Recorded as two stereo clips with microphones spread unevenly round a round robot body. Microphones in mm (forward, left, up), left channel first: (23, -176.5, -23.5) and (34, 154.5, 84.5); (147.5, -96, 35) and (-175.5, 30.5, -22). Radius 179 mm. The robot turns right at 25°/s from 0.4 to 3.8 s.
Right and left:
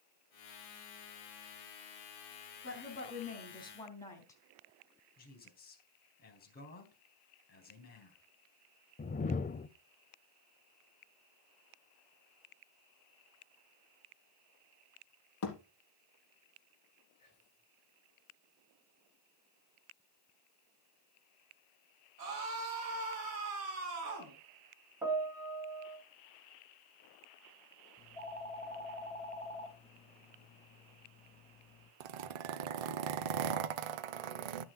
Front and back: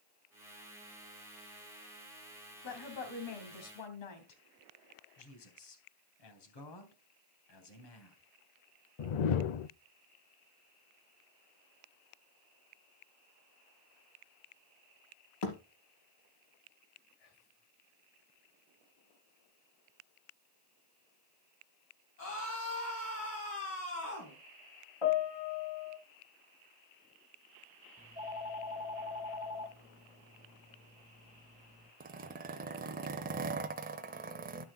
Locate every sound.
2.6 s a woman speaking: 45° right, 3.5 m; by 4.4 s 15° right, 3.5 m
5.2 s a man speaking: 35° right, 3.5 m
9.0 s a whoosh: 25° right, 0.5 m
15.4 s a thud: 50° right, 3.5 m
17.2 s whispering: 15° right, 7.5 m
22.2 s a scream: 40° left, 3 m
25.0 s a piano: 5° left, 1.8 m
28.0 s a phone ringing: 145° right, 1.0 m
32.0 s a zipper: 95° left, 0.7 m